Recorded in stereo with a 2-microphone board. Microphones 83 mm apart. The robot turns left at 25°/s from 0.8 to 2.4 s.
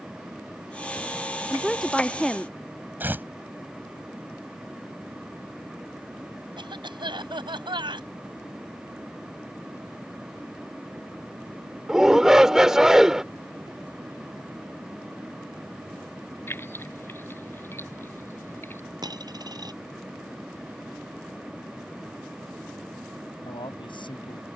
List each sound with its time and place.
1.5 s a woman speaking: 5° right (ahead or behind); by 2.5 s 10° left (ahead or behind)
3.0 s tearing paper: 25° right (ahead or behind)
6.6 s a cough: 70° right (ahead or behind)
11.9 s a shout: 5° right (ahead or behind)
16.5 s keys jangling: 30° left (ahead or behind)
19.0 s a dropped coin: 55° right (ahead or behind)
23.4 s a man speaking: 80° left